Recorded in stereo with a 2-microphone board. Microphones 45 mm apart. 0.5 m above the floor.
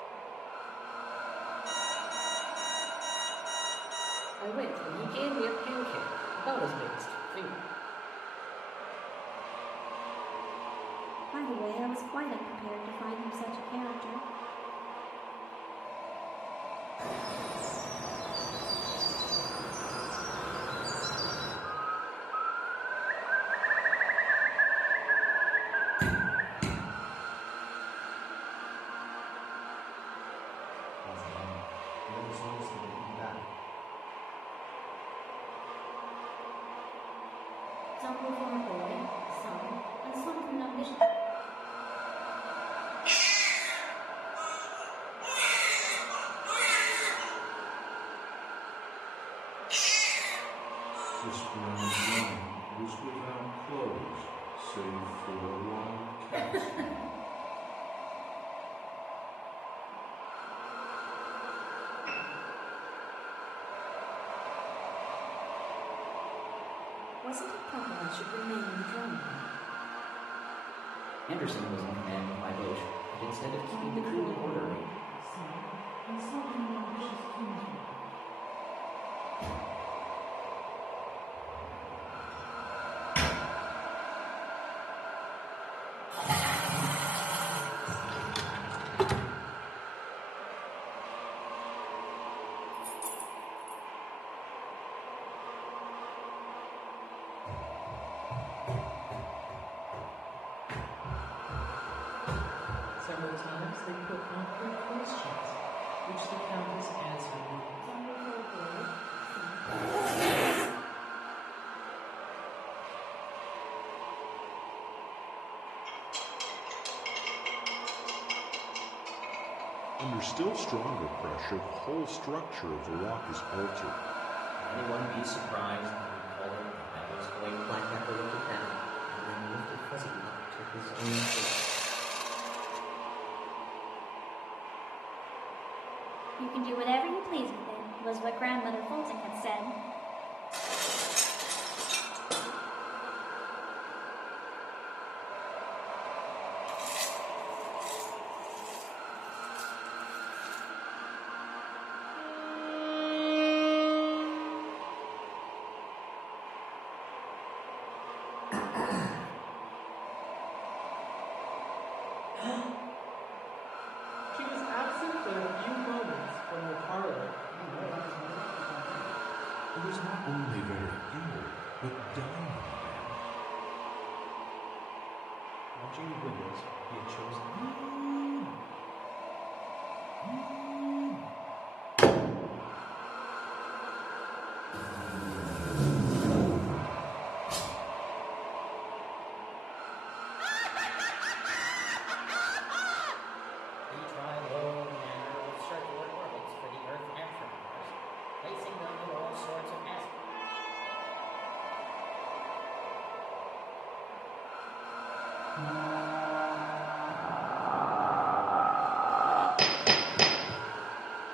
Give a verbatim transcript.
I went and he gave me a pancake, about as big as your finger. By the way, I was quite unprepared to find him such a character. Some were for a boy, some, and some for an ambition. This brown line was without clothes, save for a long capsule. Wasn't it proper I should remain in the drawing room? Anderson was in command of my boat, but instead of keeping the crew in order, so, and something ambitious kinsman. Several times they put awkward questions, which the Countess answered with Under still stronger pressure, the whole structure of the rock is altered. Anyone be surprised when we call him the Devil's Blade Black after looking down, and then lifted Fuzzy up to his own face. You can do whatever you please with it, was what Grandmother Fulton had said. She was absent for a few moments from the parlor. It was not only very ill, but dying. Watching the windows, he had chosen.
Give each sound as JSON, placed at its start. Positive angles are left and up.
{"t": 1.7, "sound": "an alarm clock", "side_deg": -15, "distance_m": 2.5}
{"t": 4.4, "sound": "a man speaking", "side_deg": 0, "distance_m": 1.5}
{"t": 11.3, "sound": "a woman speaking", "side_deg": 15, "distance_m": 1.0}
{"t": 17.0, "sound": "a bird", "side_deg": 25, "distance_m": 2.0}
{"t": 21.6, "sound": "a bird", "side_deg": -25, "distance_m": 0.7}
{"t": 26.0, "sound": "dripping", "side_deg": 20, "distance_m": 3.0}
{"t": 31.0, "sound": "a man speaking", "side_deg": 5, "distance_m": 3.0}
{"t": 38.0, "sound": "a woman speaking", "side_deg": 5, "distance_m": 5.5}
{"t": 41.0, "sound": "a bell", "side_deg": 65, "distance_m": 0.9}
{"t": 43.0, "sound": "a baby crying", "side_deg": -40, "distance_m": 3.5}
{"t": 49.7, "sound": "a baby crying", "side_deg": 0, "distance_m": 1.6}
{"t": 51.2, "sound": "a man speaking", "side_deg": 20, "distance_m": 4.0}
{"t": 56.3, "sound": "a giggle", "side_deg": -45, "distance_m": 1.6}
{"t": 62.1, "sound": "a piano", "side_deg": -55, "distance_m": 3.0}
{"t": 67.2, "sound": "a woman speaking", "side_deg": -20, "distance_m": 1.4}
{"t": 71.3, "sound": "a man speaking", "side_deg": 30, "distance_m": 1.5}
{"t": 73.7, "sound": "a woman speaking", "side_deg": 15, "distance_m": 4.5}
{"t": 79.4, "sound": "a drawer", "side_deg": 40, "distance_m": 5.5}
{"t": 86.1, "sound": "a toilet flushing", "side_deg": -45, "distance_m": 0.9}
{"t": 88.0, "sound": "a drawer", "side_deg": 10, "distance_m": 0.8}
{"t": 92.7, "sound": "keys jangling", "side_deg": -60, "distance_m": 1.3}
{"t": 97.5, "sound": "running footsteps", "side_deg": 70, "distance_m": 4.0}
{"t": 103.0, "sound": "a woman speaking", "side_deg": 50, "distance_m": 2.0}
{"t": 107.8, "sound": "a woman speaking", "side_deg": -30, "distance_m": 1.6}
{"t": 109.7, "sound": "a zipper", "side_deg": 10, "distance_m": 0.9}
{"t": 115.9, "sound": "cutlery clinking", "side_deg": 0, "distance_m": 5.5}
{"t": 120.0, "sound": "a man speaking", "side_deg": 10, "distance_m": 0.7}
{"t": 124.6, "sound": "a man speaking", "side_deg": 5, "distance_m": 2.5}
{"t": 127.7, "sound": "a man speaking", "side_deg": -50, "distance_m": 1.8}
{"t": 130.9, "sound": "sawing", "side_deg": 20, "distance_m": 0.6}
{"t": 136.4, "sound": "a woman speaking", "side_deg": 25, "distance_m": 1.0}
{"t": 140.5, "sound": "dishes clattering", "side_deg": -5, "distance_m": 1.5}
{"t": 146.7, "sound": "chewing", "side_deg": -20, "distance_m": 1.3}
{"t": 152.2, "sound": "a violin", "side_deg": -5, "distance_m": 5.0}
{"t": 158.5, "sound": "throat clearing", "side_deg": 55, "distance_m": 1.3}
{"t": 162.3, "sound": "a gasp", "side_deg": -50, "distance_m": 2.5}
{"t": 164.3, "sound": "a woman speaking", "side_deg": 45, "distance_m": 1.5}
{"t": 167.4, "sound": "a man speaking", "side_deg": 5, "distance_m": 4.5}
{"t": 169.8, "sound": "a man speaking", "side_deg": 0, "distance_m": 1.2}
{"t": 175.8, "sound": "a man speaking", "side_deg": -10, "distance_m": 1.4}
{"t": 177.5, "sound": "a phone buzzing", "side_deg": 60, "distance_m": 2.0}
{"t": 182.0, "sound": "a door slam", "side_deg": 45, "distance_m": 1.2}
{"t": 184.7, "sound": "tape being pulled", "side_deg": -10, "distance_m": 2.5}
{"t": 190.4, "sound": "laughter", "side_deg": -20, "distance_m": 0.8}
{"t": 193.9, "sound": "a man speaking", "side_deg": 10, "distance_m": 1.9}
{"t": 200.2, "sound": "a trumpet", "side_deg": 75, "distance_m": 3.5}
{"t": 205.6, "sound": "frying", "side_deg": 10, "distance_m": 1.3}
{"t": 209.6, "sound": "hammering", "side_deg": -25, "distance_m": 0.6}